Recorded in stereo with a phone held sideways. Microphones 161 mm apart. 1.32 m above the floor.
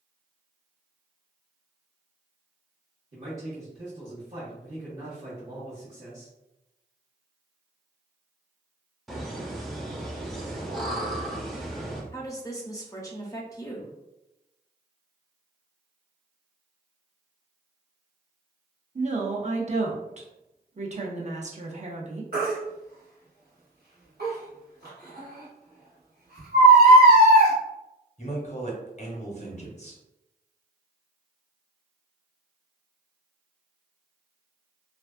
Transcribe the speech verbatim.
He might take his pistols and fight, but he could not fight them all with success. How does this misfortune affect you? No, I don't, returned the master of Harrowby. You might call it animal vengeance.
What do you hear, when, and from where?
3.1 s a man speaking: 50° right (ahead or behind), 1.1 m
9.1 s laughter: centre (ahead or behind), 0.7 m
12.1 s a woman speaking: 20° left (ahead or behind), 0.5 m
18.9 s a woman speaking: 45° right (ahead or behind), 0.5 m
22.3 s a baby crying: 75° right (ahead or behind), 1.1 m
28.2 s a man speaking: 45° left (ahead or behind), 0.7 m